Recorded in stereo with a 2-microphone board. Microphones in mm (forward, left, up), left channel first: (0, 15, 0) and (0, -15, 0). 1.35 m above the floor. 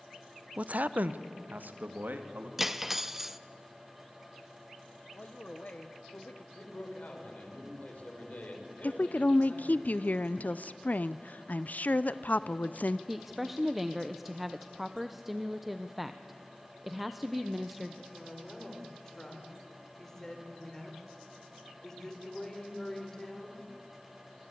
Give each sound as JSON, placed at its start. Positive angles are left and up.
{"t": 0.6, "sound": "a man speaking", "side_deg": -45, "distance_m": 0.7}
{"t": 2.6, "sound": "cutlery clinking", "side_deg": -10, "distance_m": 0.7}
{"t": 5.1, "sound": "a man speaking", "side_deg": 55, "distance_m": 1.2}
{"t": 6.5, "sound": "a man speaking", "side_deg": 60, "distance_m": 5.0}
{"t": 8.8, "sound": "a woman speaking", "side_deg": 60, "distance_m": 0.6}
{"t": 13.1, "sound": "a woman speaking", "side_deg": -5, "distance_m": 0.8}
{"t": 18.1, "sound": "a woman speaking", "side_deg": 15, "distance_m": 4.5}